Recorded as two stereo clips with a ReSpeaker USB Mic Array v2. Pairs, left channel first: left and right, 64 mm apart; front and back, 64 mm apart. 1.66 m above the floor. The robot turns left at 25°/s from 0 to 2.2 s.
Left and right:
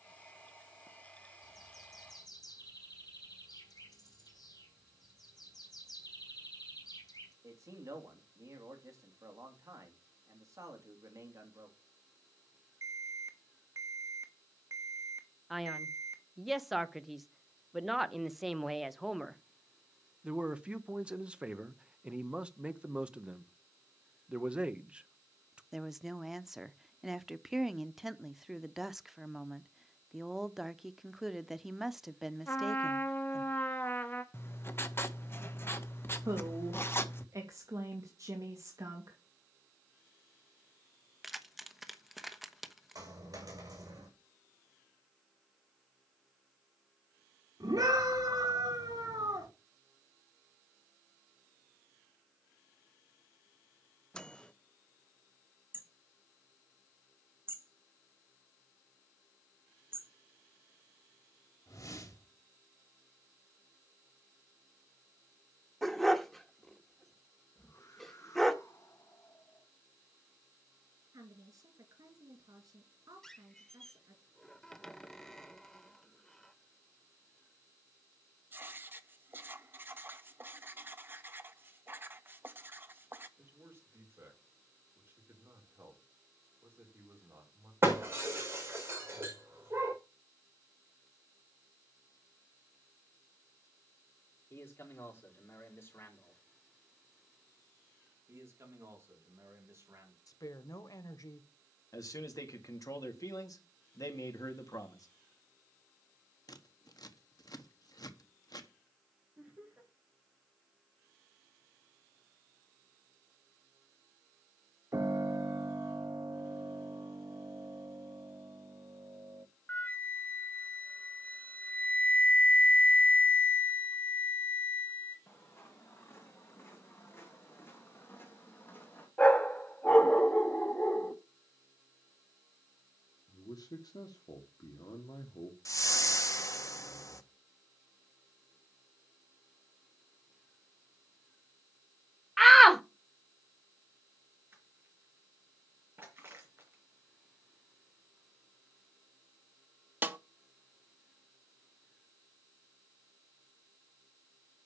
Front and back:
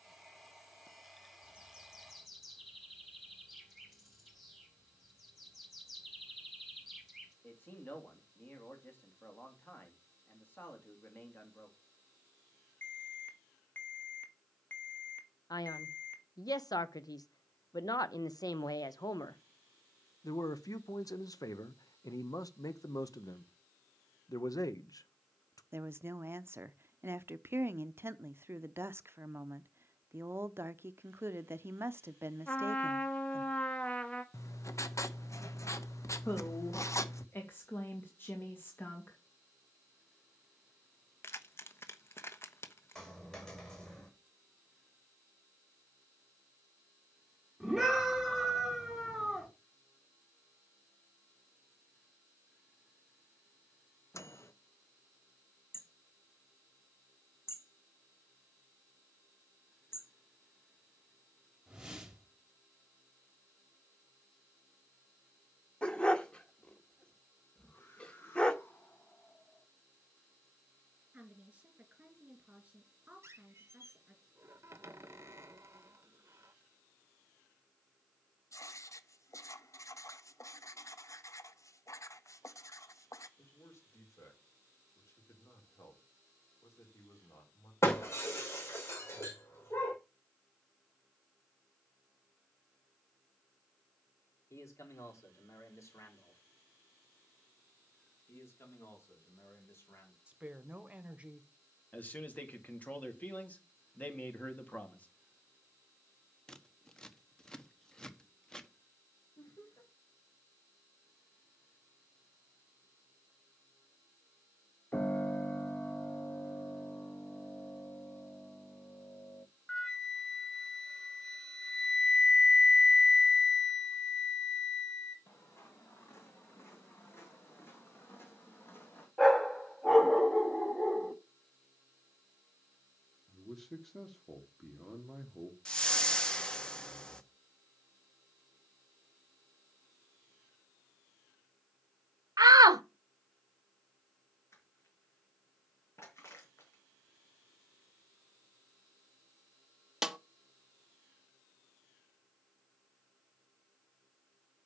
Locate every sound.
1.4 s a bird: 110° left, 3.5 m; by 7.3 s 90° left, 3.5 m
7.4 s a man speaking: 60° right, 3 m
12.8 s an alarm: 60° right, 1.5 m
15.5 s a man speaking: 5° right, 0.8 m
20.2 s a man speaking: 15° right, 1.0 m
25.7 s a woman speaking: 175° right, 0.6 m
32.5 s a trumpet: 55° left, 1.0 m
34.3 s writing: 35° left, 1.0 m
36.2 s a woman speaking: 55° right, 2 m
41.2 s keys jangling: 5° right, 1.0 m
43.0 s a dropped coin: 80° right, 5 m
47.6 s a scream: 90° right, 4.5 m
54.1 s a microwave: 15° left, 0.8 m
55.7 s hammering: 40° right, 1.7 m
61.7 s a whoosh: 100° left, 1.9 m
65.8 s a dog barking: 10° left, 1.3 m
67.5 s a whoosh: 50° left, 3 m
71.1 s a woman speaking: 110° right, 2.5 m
73.2 s a squeak: 170° left, 0.8 m
78.5 s writing: 35° right, 0.7 m
83.4 s a man speaking: 40° right, 5 m
87.8 s breaking glass: 40° right, 6 m
94.5 s a man speaking: 40° left, 4.5 m
98.3 s a man speaking: 45° right, 5.5 m
100.3 s a woman speaking: 110° left, 1.3 m
101.9 s a man speaking: 65° left, 2 m
106.5 s scissors: 80° left, 1.1 m
109.4 s laughter: 30° right, 3.5 m
114.9 s a piano: 60° right, 1.2 m
119.7 s a flute: 75° left, 0.9 m
125.3 s footsteps: 40° left, 5 m
129.2 s a dog barking: 70° left, 1.1 m
133.3 s a man speaking: 85° left, 1.4 m
135.7 s a whoosh: 70° left, 1.1 m
142.4 s a shout: 175° left, 0.6 m
144.5 s crushing: 40° right, 4.5 m
150.0 s a snare drum: 105° right, 0.7 m